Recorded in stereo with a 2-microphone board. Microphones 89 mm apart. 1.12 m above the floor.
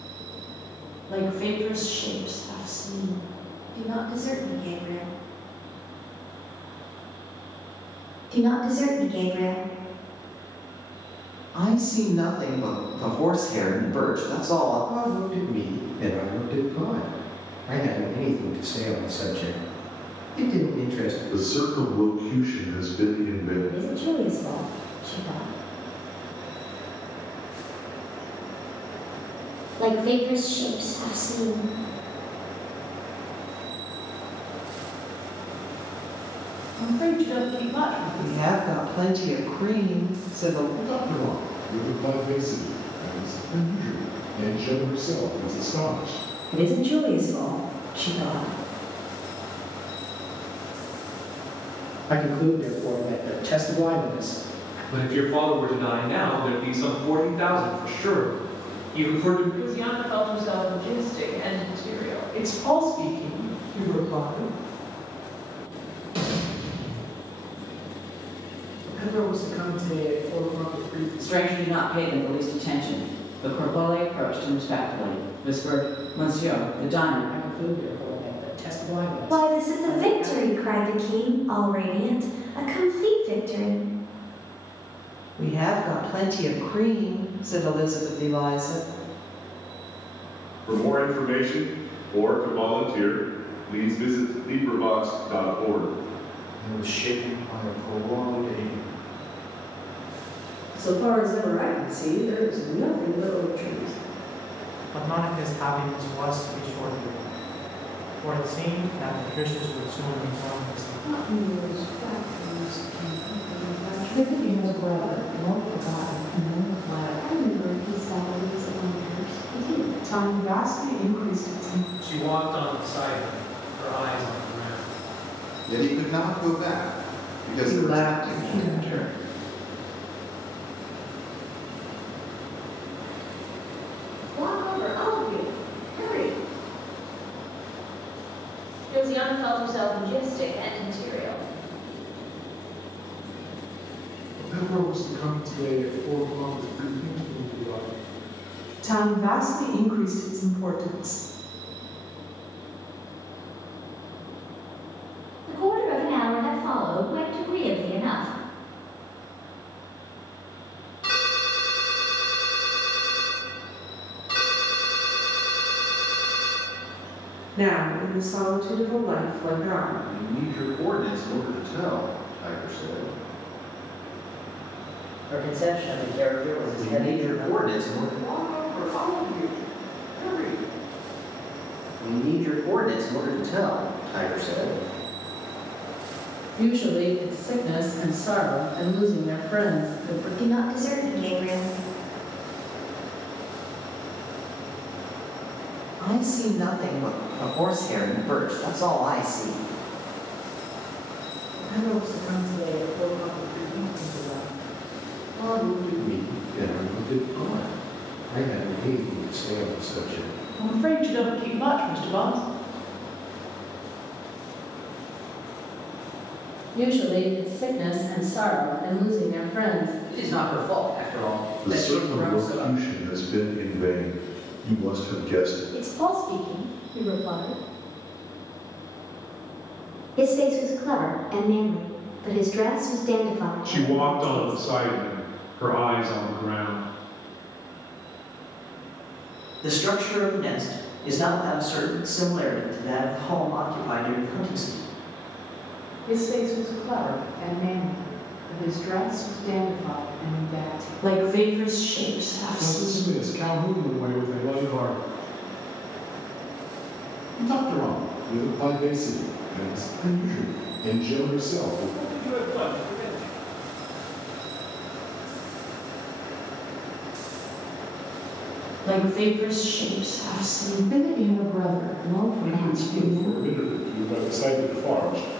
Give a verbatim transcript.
like vaporous shapes half seen. Do not desert me, Gabriel. Do not desert me, Gabriel. I see nothing but the horsehair and birch, that's all. God looked at me, and I looked at God. I hadn't anything to say on the subject. It didn't interest me. The circumlocution has been invented. Is it Julia's fault? She thought. Like vaporous shapes half seen. I'm afraid you don't keep much with me. We have got plenty of cream, said the Doctor Locke, with a vivacity as unusual, and Jem herself was astonished. It isn't Julia's fault, she thought. I conclude, therefore, that the test of liveliness. But if your father were to die now, there'd be some forty thousand for sure. Even for Tiziana felt herself majestic and material. It's Paul speaking, he replied. Pedro was to come today at four o'clock with three. The stranger did not pay them the least attention, but Corpolle approached him respectfully, whispered, Monsieur, the diner. I conclude, therefore, that the test of liveliness. Why, this is a victory, cried the king, all radiant. A complete victory. We have got plenty of cream, said Elizabeth Eliza. For more information or to volunteer, please visit LibriVox dot org. I was shaken by a prolonged aching. So far as ever I can see, there is nothing but oak trees. But none of his happiness was to be short-lived, for it seemed that the Christians would soon rejoin his team. Not news, factories, Rickety has a brother, long forgotten, and long fled. I remember his father's adventures. He did. Time vastly increased its influence. She walked on beside him, her eyes on the ground. Yet he could not go back, because he there was nothing he could return. Walk over, all of you. Hurry. Tiziana felt herself majestic and material. Pedro was to come today at four o'clock with three things from the doctor. Time vastly increased its importance. The quarter of an hour that followed went agreeably enough. Now, in the solitude of a life like ours. You need your coordinates in order to tell, Tiger said. Her conception of the character was as heavy as your coordinates in order to walk over, all of you. Hurry. We need your coordinates in order to tell, Tiger said. Usually it's sickness and sorrow and losing their friends. But do not desert me, Gabriel. I see nothing but the horsehair and birch. That's all I see. Pedro was to come today at four o'clock with three things from the doctor. God looked at me, and I looked at God. I hadn't anything to say on the subject. I'm afraid you don't keep much, Mister Boss. Usually it's sickness and sorrow and losing their friends. It is not her fault, after all. The circumlocution has been in vain. You must have guessed it. It's Paul speaking, he replied. His face was clever and manly, but his dress was dandified. She walked on beside him, her eyes on the ground. The structure of a nest is not without a certain similarity to that of the home occupied during the hunting season. His face was clever and manly, but his dress was dandified and in bad taste. Like vaporous shapes half seen. Just as simply as Calhoun went away with a light heart. He talked around with a vivacity as unusual, and Jem herself. What did you have done to prevent it? Like vaporous shapes half seen. Then that you have a brother, long forgotten. He could speak for a minute or two by the side of the forge.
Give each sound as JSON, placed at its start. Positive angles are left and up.
{"t": 1.1, "sound": "a woman speaking", "side_deg": 25, "distance_m": 0.9}
{"t": 3.7, "sound": "a woman speaking", "side_deg": 35, "distance_m": 0.9}
{"t": 8.3, "sound": "a woman speaking", "side_deg": -5, "distance_m": 1.4}
{"t": 11.5, "sound": "a man speaking", "side_deg": 50, "distance_m": 0.7}
{"t": 14.9, "sound": "a man speaking", "side_deg": -5, "distance_m": 1.2}
{"t": 21.3, "sound": "a man speaking", "side_deg": 45, "distance_m": 1.0}
{"t": 23.7, "sound": "a woman speaking", "side_deg": 25, "distance_m": 0.7}
{"t": 29.8, "sound": "a woman speaking", "side_deg": -75, "distance_m": 0.6}
{"t": 36.8, "sound": "a woman speaking", "side_deg": 45, "distance_m": 0.7}
{"t": 38.2, "sound": "a woman speaking", "side_deg": -75, "distance_m": 0.5}
{"t": 40.8, "sound": "a man speaking", "side_deg": 65, "distance_m": 0.6}
{"t": 46.5, "sound": "a woman speaking", "side_deg": -15, "distance_m": 0.7}
{"t": 52.1, "sound": "a man speaking", "side_deg": 55, "distance_m": 0.5}
{"t": 54.9, "sound": "a man speaking", "side_deg": 65, "distance_m": 1.6}
{"t": 59.5, "sound": "a woman speaking", "side_deg": 40, "distance_m": 0.9}
{"t": 62.3, "sound": "a woman speaking", "side_deg": 35, "distance_m": 1.4}
{"t": 66.2, "sound": "an explosion", "side_deg": -80, "distance_m": 0.5}
{"t": 68.9, "sound": "a man speaking", "side_deg": 15, "distance_m": 1.2}
{"t": 71.2, "sound": "a woman speaking", "side_deg": 65, "distance_m": 0.8}
{"t": 77.3, "sound": "a man speaking", "side_deg": -35, "distance_m": 0.7}
{"t": 79.3, "sound": "a woman speaking", "side_deg": -25, "distance_m": 0.6}
{"t": 85.4, "sound": "a woman speaking", "side_deg": 20, "distance_m": 0.6}
{"t": 90.7, "sound": "a man speaking", "side_deg": 25, "distance_m": 1.0}
{"t": 96.6, "sound": "a man speaking", "side_deg": 65, "distance_m": 1.7}
{"t": 100.7, "sound": "a woman speaking", "side_deg": 55, "distance_m": 1.4}
{"t": 104.9, "sound": "a man speaking", "side_deg": 10, "distance_m": 0.5}
{"t": 111.0, "sound": "a woman speaking", "side_deg": 20, "distance_m": 1.2}
{"t": 114.2, "sound": "a woman speaking", "side_deg": 80, "distance_m": 0.6}
{"t": 117.2, "sound": "a woman speaking", "side_deg": 40, "distance_m": 1.2}
{"t": 120.0, "sound": "a woman speaking", "side_deg": 40, "distance_m": 0.9}
{"t": 122.0, "sound": "a man speaking", "side_deg": 70, "distance_m": 1.8}
{"t": 125.7, "sound": "a man speaking", "side_deg": 55, "distance_m": 0.5}
{"t": 127.7, "sound": "a woman speaking", "side_deg": 65, "distance_m": 0.8}
{"t": 134.3, "sound": "a woman speaking", "side_deg": -65, "distance_m": 0.9}
{"t": 138.9, "sound": "a woman speaking", "side_deg": -70, "distance_m": 1.0}
{"t": 144.4, "sound": "a man speaking", "side_deg": 5, "distance_m": 0.5}
{"t": 148.8, "sound": "a woman speaking", "side_deg": 40, "distance_m": 0.8}
{"t": 155.5, "sound": "a woman speaking", "side_deg": -70, "distance_m": 0.9}
{"t": 161.0, "sound": "a ringtone", "side_deg": 65, "distance_m": 1.2}
{"t": 167.6, "sound": "a woman speaking", "side_deg": -85, "distance_m": 0.8}
{"t": 170.1, "sound": "a man speaking", "side_deg": 20, "distance_m": 0.7}
{"t": 175.3, "sound": "a man speaking", "side_deg": 0, "distance_m": 0.8}
{"t": 176.8, "sound": "a man speaking", "side_deg": 35, "distance_m": 1.6}
{"t": 178.2, "sound": "a woman speaking", "side_deg": 75, "distance_m": 1.7}
{"t": 182.0, "sound": "a man speaking", "side_deg": -30, "distance_m": 0.7}
{"t": 186.6, "sound": "a woman speaking", "side_deg": 80, "distance_m": 1.5}
{"t": 190.4, "sound": "a woman speaking", "side_deg": 10, "distance_m": 0.7}
{"t": 196.0, "sound": "a man speaking", "side_deg": 55, "distance_m": 1.1}
{"t": 201.6, "sound": "a man speaking", "side_deg": 65, "distance_m": 1.6}
{"t": 205.4, "sound": "a man speaking", "side_deg": 45, "distance_m": 1.0}
{"t": 210.6, "sound": "a woman speaking", "side_deg": 15, "distance_m": 0.6}
{"t": 216.8, "sound": "a woman speaking", "side_deg": 15, "distance_m": 0.8}
{"t": 220.1, "sound": "a man speaking", "side_deg": -40, "distance_m": 0.9}
{"t": 221.6, "sound": "a man speaking", "side_deg": 70, "distance_m": 1.7}
{"t": 225.7, "sound": "a woman speaking", "side_deg": -40, "distance_m": 0.8}
{"t": 230.2, "sound": "a woman speaking", "side_deg": -10, "distance_m": 0.8}
{"t": 233.7, "sound": "a man speaking", "side_deg": 55, "distance_m": 1.3}
{"t": 239.6, "sound": "a man speaking", "side_deg": 65, "distance_m": 1.1}
{"t": 246.1, "sound": "a woman speaking", "side_deg": 40, "distance_m": 0.5}
{"t": 251.0, "sound": "a woman speaking", "side_deg": 35, "distance_m": 1.3}
{"t": 252.6, "sound": "a man speaking", "side_deg": -35, "distance_m": 0.7}
{"t": 257.4, "sound": "a man speaking", "side_deg": 60, "distance_m": 1.2}
{"t": 261.9, "sound": "a man speaking", "side_deg": 25, "distance_m": 1.0}
{"t": 268.9, "sound": "a woman speaking", "side_deg": -5, "distance_m": 1.3}
{"t": 270.9, "sound": "a woman speaking", "side_deg": -5, "distance_m": 1.5}
{"t": 272.4, "sound": "a man speaking", "side_deg": 5, "distance_m": 0.7}